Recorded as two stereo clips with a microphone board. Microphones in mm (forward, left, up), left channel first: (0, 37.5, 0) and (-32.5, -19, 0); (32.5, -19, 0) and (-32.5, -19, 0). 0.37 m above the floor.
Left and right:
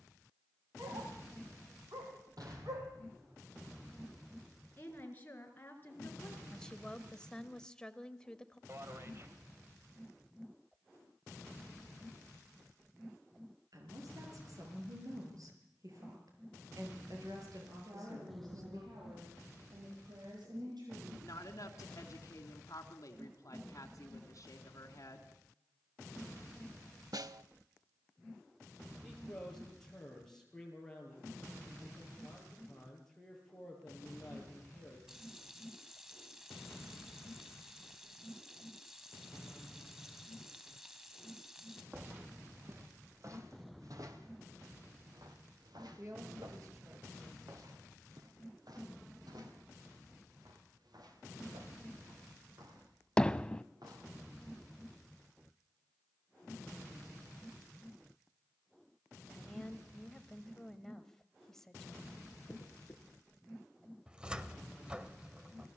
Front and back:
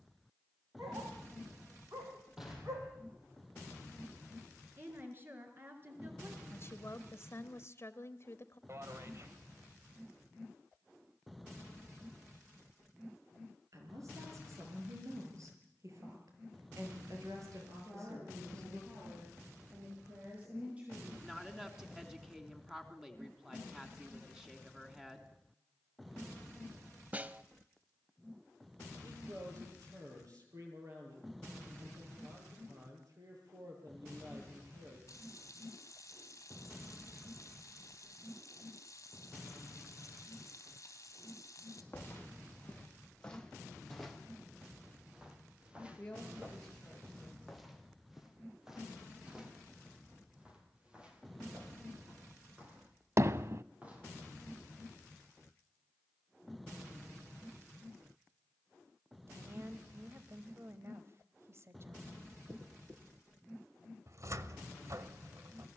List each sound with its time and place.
0.8 s a dog barking: 140° right, 6.5 m
2.4 s an explosion: 95° right, 8 m
4.8 s a woman speaking: 125° left, 4.5 m
6.5 s a woman speaking: 10° right, 1.7 m
8.7 s a man speaking: 155° right, 2 m
13.7 s a woman speaking: 145° right, 7.5 m
17.9 s a woman speaking: 110° right, 8.5 m
21.2 s a woman speaking: 100° left, 3 m
27.1 s a snare drum: 115° right, 0.8 m
29.0 s a man speaking: 145° left, 8 m
35.1 s frying: 35° right, 3 m
41.9 s footsteps: 60° right, 3.5 m; by 47.0 s 115° right, 5 m
46.0 s a woman speaking: 75° right, 7 m
47.5 s footsteps: 90° right, 4 m; by 54.1 s 115° right, 8.5 m
53.2 s hammering: 140° left, 0.6 m
59.3 s a woman speaking: 145° left, 1.8 m
62.5 s a dropped coin: 130° left, 4 m
64.1 s a cupboard door: 170° left, 1.1 m